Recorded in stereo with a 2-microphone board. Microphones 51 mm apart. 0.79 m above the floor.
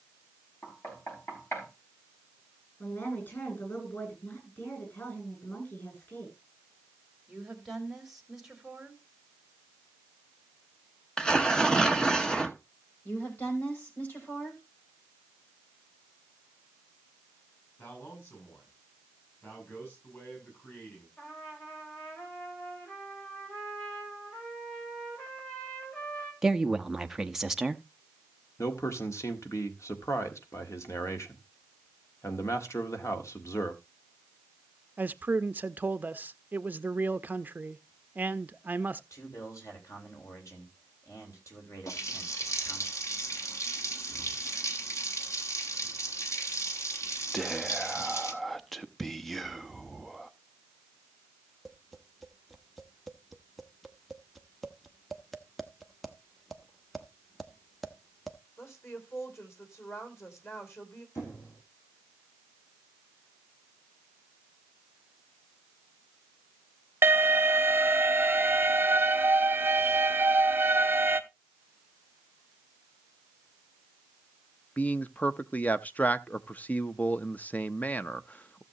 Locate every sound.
0.6 s knocking: 50° left (ahead or behind), 6 m
2.8 s a woman speaking: 45° left (ahead or behind), 6.5 m
7.3 s a woman speaking: 5° right (ahead or behind), 3 m
11.2 s tearing paper: 15° left (ahead or behind), 1.0 m
13.1 s a woman speaking: 40° left (ahead or behind), 5 m
17.8 s a man speaking: 50° left (ahead or behind), 7.5 m
21.2 s a trumpet: 30° left (ahead or behind), 4 m
26.4 s a woman speaking: 10° right (ahead or behind), 0.8 m
28.6 s a man speaking: 70° left (ahead or behind), 1.5 m
35.0 s a man speaking: 35° right (ahead or behind), 0.5 m
39.1 s a man speaking: 75° left (ahead or behind), 3.5 m
41.9 s a running tap: 75° left (ahead or behind), 1.5 m
47.3 s whispering: 5° left (ahead or behind), 0.8 m
51.6 s tapping: centre (ahead or behind), 1.0 m
58.6 s a woman speaking: 55° left (ahead or behind), 3 m
61.1 s a squeak: 75° left (ahead or behind), 3.5 m
67.0 s an alarm: 40° right (ahead or behind), 0.8 m
74.8 s a man speaking: 30° left (ahead or behind), 0.5 m